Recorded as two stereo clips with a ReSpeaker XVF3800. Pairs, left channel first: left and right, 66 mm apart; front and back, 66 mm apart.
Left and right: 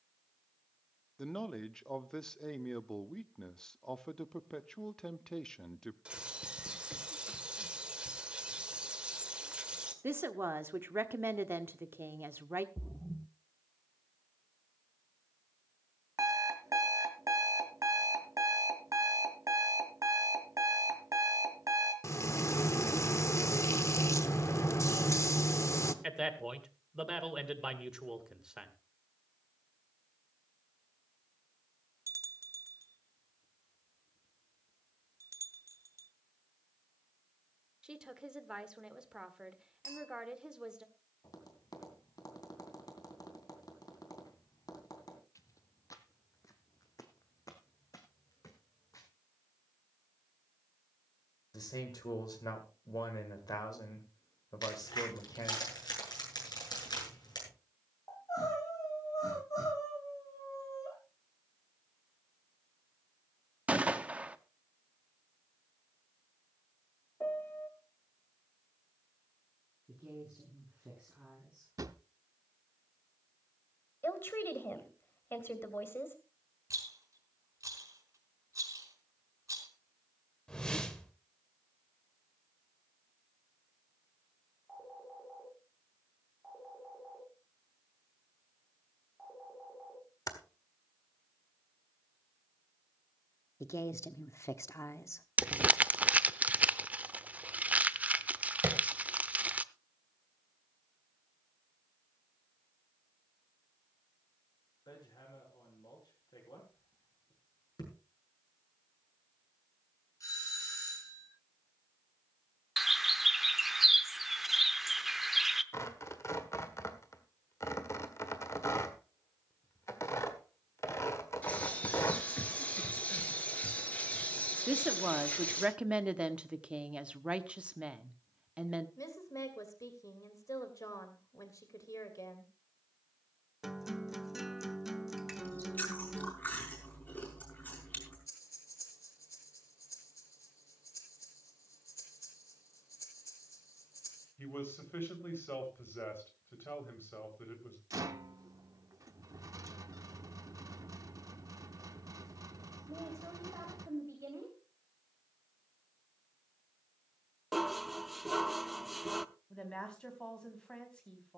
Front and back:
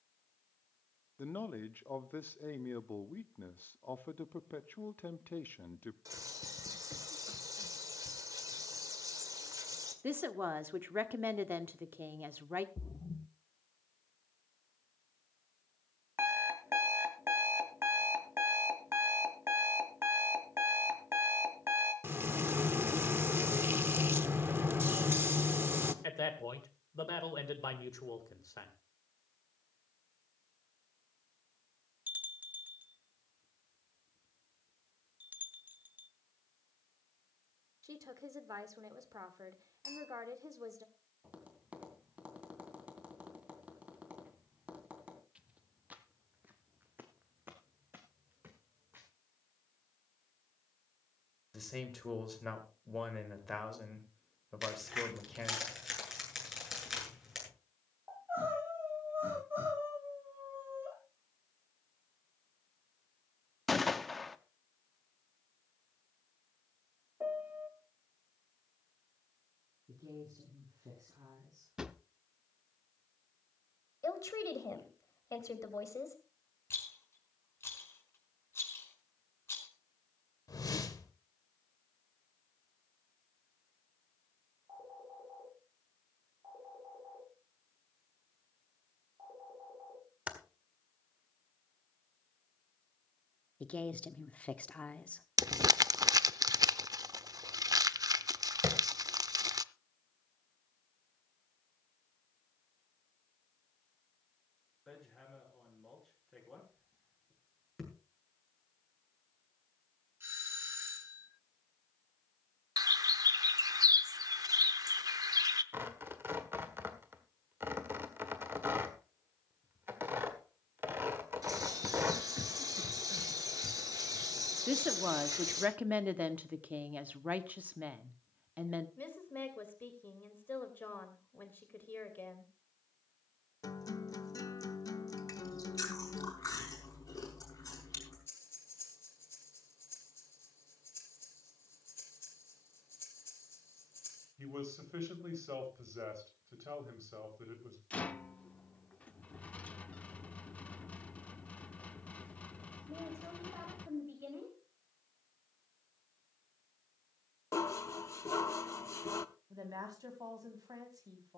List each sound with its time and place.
1.2 s a man speaking: 15° left, 0.7 m
6.0 s a bird: 165° right, 1.8 m
10.0 s a woman speaking: 130° right, 1.1 m
12.8 s a splash: 15° left, 0.8 m
16.2 s an alarm clock: 130° right, 1.8 m
22.0 s frying: 130° left, 0.8 m
26.0 s a man speaking: 10° right, 2 m
32.1 s a bell: 120° right, 0.8 m
37.8 s a woman speaking: 165° right, 1.7 m
39.9 s a bell: 135° left, 7 m
41.2 s tapping: 110° left, 2.5 m
45.4 s footsteps: 110° left, 1.0 m; by 49.1 s 125° left, 3.5 m
51.5 s a man speaking: 90° left, 2 m
54.6 s a crack: 95° left, 7.5 m
58.1 s crying: 120° left, 8.5 m
63.7 s a gunshot: 85° right, 0.9 m
67.2 s a piano: 135° left, 1.5 m
69.9 s a woman speaking: 165° right, 5.5 m
71.8 s a drawer: 100° right, 0.7 m
74.0 s a woman speaking: 35° left, 2.5 m
76.7 s a rattle: 50° right, 5 m
80.5 s a whoosh: 10° left, 1.9 m
84.7 s a phone ringing: 175° right, 7.5 m
90.3 s typing on a keyboard: 110° left, 1.6 m
93.6 s a woman speaking: 60° left, 1.1 m
95.4 s crumpling: 155° right, 0.5 m
98.6 s tapping: 140° right, 1.8 m
104.9 s hammering: 85° left, 7.5 m
110.2 s a doorbell: 130° left, 9.5 m
112.8 s a bird: 175° right, 0.7 m
115.7 s tearing paper: 130° left, 1.7 m
121.4 s a bird: 160° left, 3.5 m
124.7 s a woman speaking: 145° right, 1.1 m
129.0 s a woman speaking: 55° left, 2.5 m
133.6 s a guitar: 5° right, 0.6 m
135.3 s chewing: 30° left, 5 m
138.3 s breathing: 55° left, 7.5 m
144.4 s a man speaking: 145° left, 3.5 m
147.9 s a rattle: 65° right, 0.7 m
152.9 s a woman speaking: 130° right, 3.5 m
157.5 s dishes clattering: 5° right, 0.7 m
159.5 s a woman speaking: 165° left, 4.5 m